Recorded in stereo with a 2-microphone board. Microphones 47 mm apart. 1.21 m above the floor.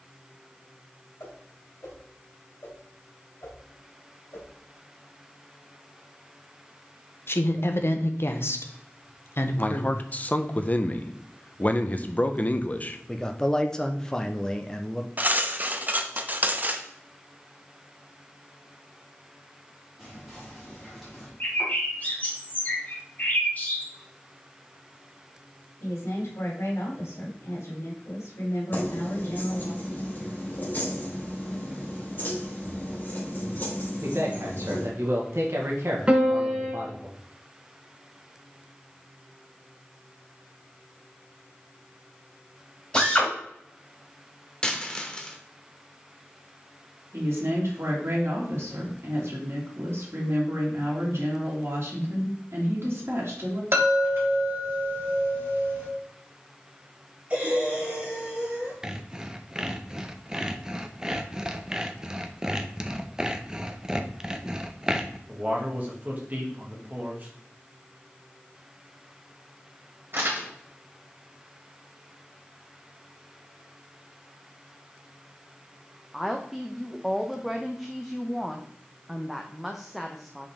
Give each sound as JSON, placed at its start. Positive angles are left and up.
{"t": 1.2, "sound": "a whoosh", "side_deg": 70, "distance_m": 2.5}
{"t": 7.3, "sound": "a woman speaking", "side_deg": 60, "distance_m": 0.8}
{"t": 9.6, "sound": "a man speaking", "side_deg": 35, "distance_m": 0.6}
{"t": 13.1, "sound": "a man speaking", "side_deg": 15, "distance_m": 0.6}
{"t": 15.2, "sound": "cutlery clinking", "side_deg": -40, "distance_m": 0.6}
{"t": 20.0, "sound": "whispering", "side_deg": -5, "distance_m": 3.0}
{"t": 21.4, "sound": "a bird", "side_deg": 40, "distance_m": 2.0}
{"t": 25.8, "sound": "a woman speaking", "side_deg": 85, "distance_m": 3.0}
{"t": 28.7, "sound": "keys jangling", "side_deg": 40, "distance_m": 3.0}
{"t": 34.0, "sound": "a man speaking", "side_deg": -70, "distance_m": 1.3}
{"t": 36.1, "sound": "a piano", "side_deg": -30, "distance_m": 2.5}
{"t": 42.9, "sound": "a drill", "side_deg": 15, "distance_m": 4.0}
{"t": 44.6, "sound": "a dropped coin", "side_deg": 15, "distance_m": 0.9}
{"t": 47.1, "sound": "a woman speaking", "side_deg": -65, "distance_m": 2.0}
{"t": 53.7, "sound": "a chime", "side_deg": -60, "distance_m": 3.0}
{"t": 57.3, "sound": "breathing", "side_deg": -30, "distance_m": 2.5}
{"t": 58.8, "sound": "sawing", "side_deg": -15, "distance_m": 0.5}
{"t": 65.3, "sound": "a man speaking", "side_deg": -40, "distance_m": 1.8}
{"t": 70.1, "sound": "crumpling", "side_deg": -50, "distance_m": 1.9}
{"t": 76.1, "sound": "a woman speaking", "side_deg": -5, "distance_m": 0.6}